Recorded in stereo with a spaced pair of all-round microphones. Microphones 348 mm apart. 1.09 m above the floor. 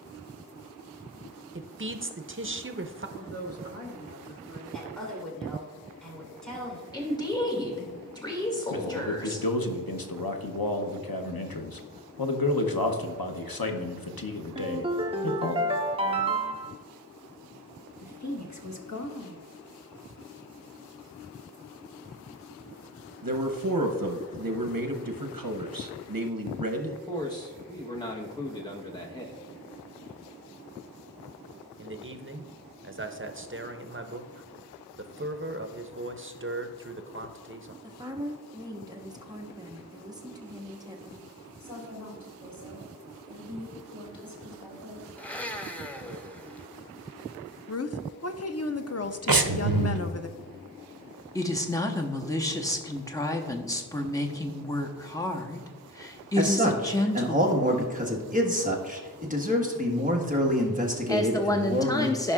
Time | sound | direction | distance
1.6 | a woman speaking | 35° right (ahead or behind) | 0.5 m
3.2 | a woman speaking | 40° left (ahead or behind) | 1.4 m
4.7 | a woman speaking | centre (ahead or behind) | 3.5 m
6.9 | a woman speaking | 10° left (ahead or behind) | 2.0 m
8.7 | a man speaking | 85° left | 0.9 m
14.6 | a ringtone | 15° right (ahead or behind) | 0.7 m
18.0 | a woman speaking | 50° left (ahead or behind) | 1.3 m
23.2 | a man speaking | 75° right (ahead or behind) | 0.8 m
27.1 | a man speaking | 10° left (ahead or behind) | 1.0 m
31.8 | a man speaking | 35° right (ahead or behind) | 0.6 m
37.8 | a woman speaking | 10° right (ahead or behind) | 0.9 m
41.6 | a woman speaking | 80° left | 3.5 m
45.2 | a blender | 5° left (ahead or behind) | 0.6 m
47.7 | a woman speaking | 45° left (ahead or behind) | 0.6 m
49.3 | breathing | 75° right (ahead or behind) | 0.6 m
51.4 | a woman speaking | 10° left (ahead or behind) | 0.7 m
56.4 | a man speaking | 25° right (ahead or behind) | 1.3 m
61.1 | a woman speaking | 10° left (ahead or behind) | 0.5 m